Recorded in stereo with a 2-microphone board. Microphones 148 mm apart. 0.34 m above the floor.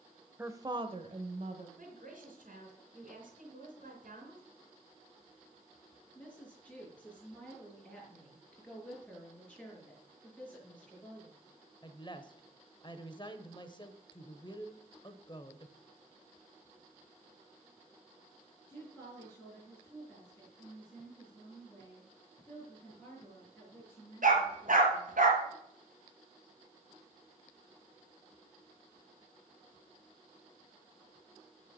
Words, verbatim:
Her father and mother. Good gracious, child, you asking who is Black Donald? Missus Jewkes is mightily at me to go with her in the chariot to visit Mister William. At last, I resigned myself to the will of God. Jude Folly shouldered his tool basket and resumed his lonely way, filled with an ardor at which he never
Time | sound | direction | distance
0.4 | a woman speaking | 15° right (ahead or behind) | 0.9 m
1.8 | a woman speaking | 75° right (ahead or behind) | 3.5 m
6.2 | a woman speaking | 10° left (ahead or behind) | 6 m
11.8 | a woman speaking | 35° left (ahead or behind) | 1.1 m
18.7 | a woman speaking | 15° left (ahead or behind) | 6 m
24.2 | a dog barking | 70° right (ahead or behind) | 3 m